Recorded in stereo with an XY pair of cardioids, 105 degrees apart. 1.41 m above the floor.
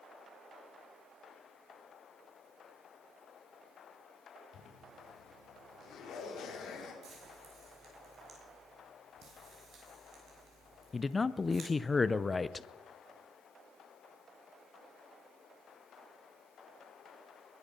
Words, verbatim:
He did not believe he heard aright.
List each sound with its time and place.
4.5 s a zipper: 65° left, 4.5 m
7.0 s frying: 60° right, 6 m
10.9 s a man speaking: 20° left, 0.6 m